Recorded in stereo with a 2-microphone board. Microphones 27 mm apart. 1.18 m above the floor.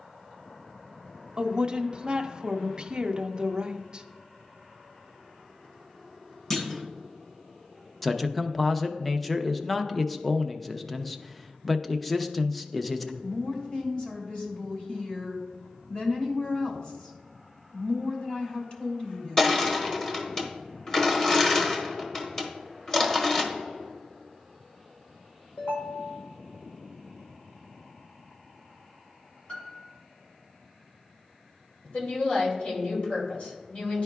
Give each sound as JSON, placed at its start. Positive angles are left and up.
{"t": 1.4, "sound": "a woman speaking", "side_deg": -30, "distance_m": 0.5}
{"t": 6.5, "sound": "a clunk", "side_deg": 15, "distance_m": 0.7}
{"t": 8.0, "sound": "a man speaking", "side_deg": 5, "distance_m": 0.6}
{"t": 13.2, "sound": "a woman speaking", "side_deg": 50, "distance_m": 3.0}
{"t": 19.4, "sound": "crushing", "side_deg": 20, "distance_m": 1.3}
{"t": 25.6, "sound": "a ringtone", "side_deg": 65, "distance_m": 1.9}
{"t": 29.5, "sound": "a piano", "side_deg": 50, "distance_m": 2.0}
{"t": 31.8, "sound": "a woman speaking", "side_deg": 55, "distance_m": 2.5}